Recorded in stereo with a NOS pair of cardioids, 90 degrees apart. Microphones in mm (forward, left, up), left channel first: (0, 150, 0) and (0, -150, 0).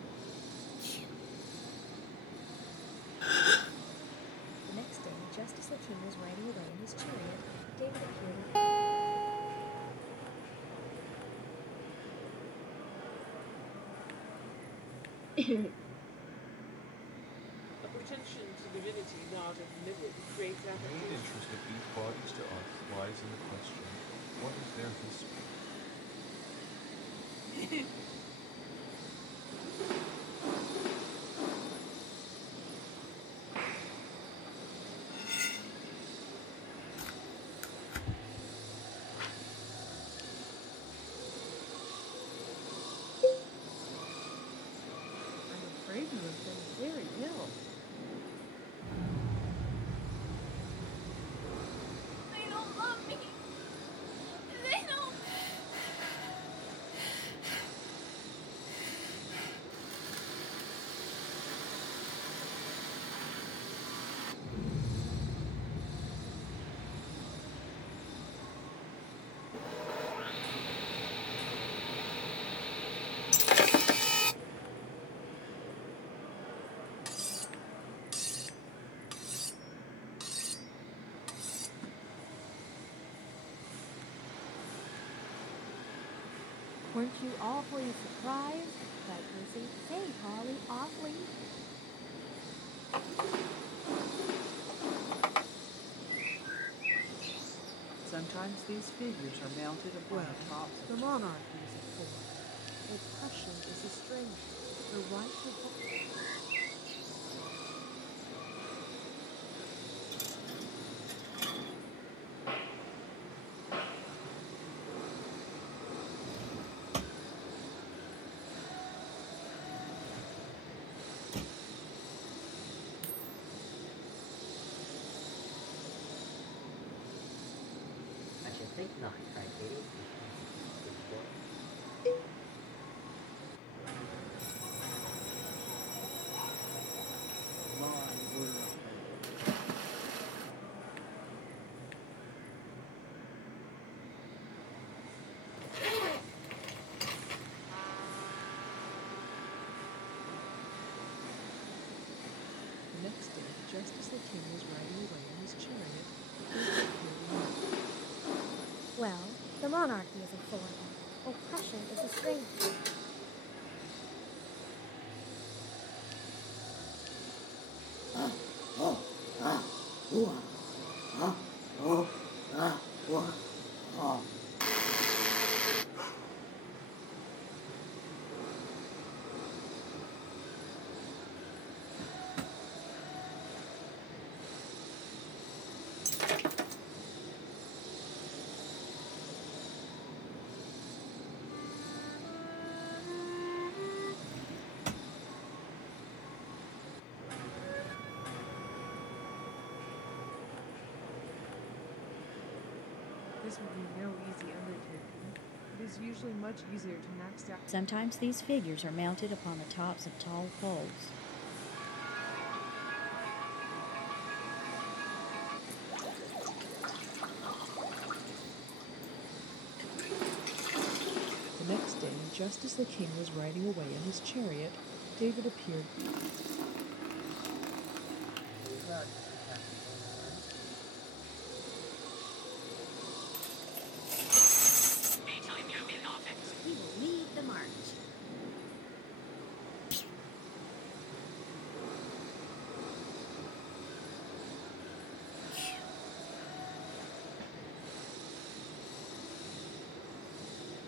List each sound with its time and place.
0.8 s whispering: 30° left, 1.6 m
3.2 s a gasp: 35° left, 0.8 m
4.7 s a woman speaking: 30° left, 1.2 m
8.6 s a guitar: 5° left, 1.5 m
15.4 s laughter: straight ahead, 0.6 m
17.8 s a woman speaking: 20° left, 3.5 m
20.7 s a man speaking: 10° left, 4 m
27.5 s a giggle: 10° left, 2.5 m
33.5 s a gunshot: 65° right, 0.6 m
35.1 s cutlery clinking: 30° left, 0.5 m
37.0 s tearing paper: 40° left, 1.2 m
39.1 s a whoosh: 50° left, 0.9 m
43.2 s a cowbell: 20° left, 0.6 m
45.5 s a woman speaking: 5° right, 1.3 m
48.8 s an explosion: 55° right, 1.9 m
52.3 s crying: 5° right, 1.7 m
55.2 s breathing: 15° left, 2.5 m
59.7 s sawing: 40° right, 1.1 m
64.4 s an explosion: 30° left, 1.7 m
69.5 s sawing: 5° left, 0.5 m
73.3 s breaking glass: 35° left, 0.9 m
77.0 s cutlery clinking: straight ahead, 0.6 m
81.8 s footsteps: 15° right, 4 m
86.9 s a woman speaking: 5° right, 0.9 m
92.9 s a running tap: 15° left, 3 m
96.1 s a bird: 25° left, 2.5 m
98.1 s a woman speaking: 5° left, 1.4 m
100.1 s a woman speaking: 55° right, 0.6 m
105.8 s a bird: 70° right, 1.6 m
110.1 s a dropped coin: 10° right, 3 m
112.5 s a gunshot: 10° left, 3 m
116.2 s a drawer: 20° right, 0.9 m
123.0 s a dropped coin: 60° right, 1.1 m
128.4 s a man speaking: 15° left, 4 m
132.1 s a cowbell: 25° left, 0.7 m
134.4 s a bell: 20° left, 2 m
137.8 s a man speaking: 35° right, 1.9 m
139.2 s a splash: 55° right, 1.0 m
145.6 s a zipper: 30° left, 2.5 m
147.7 s a trumpet: 60° right, 1.2 m
152.9 s a woman speaking: 45° right, 0.6 m
156.5 s a gasp: 5° right, 2 m
159.0 s a woman speaking: 5° left, 0.7 m
161.6 s a chime: 15° right, 4 m
168.1 s a shout: 10° left, 1.1 m
174.6 s a buzzer: 5° left, 0.5 m
175.9 s breathing: 10° left, 0.6 m
182.0 s a drawer: 60° right, 1.4 m
186.1 s breaking glass: 30° right, 1.9 m
191.5 s a flute: 30° left, 1.8 m
194.2 s a drawer: 25° right, 1.1 m
197.6 s a flute: 60° right, 1.7 m
203.4 s a woman speaking: straight ahead, 0.9 m
207.7 s a woman speaking: 25° left, 0.5 m
211.7 s a bell: 60° right, 1.7 m
215.7 s dripping: 20° left, 3 m
221.6 s a woman speaking: 25° right, 0.7 m
226.0 s a splash: 50° right, 1.3 m
228.6 s a woman speaking: 10° right, 4 m
233.3 s a dropped coin: straight ahead, 2.5 m
235.3 s whispering: straight ahead, 1.2 m
236.6 s a woman speaking: 40° left, 0.7 m
239.9 s a clunk: 45° left, 0.5 m
245.5 s whispering: 25° left, 1.0 m
247.4 s a snare drum: 35° right, 2 m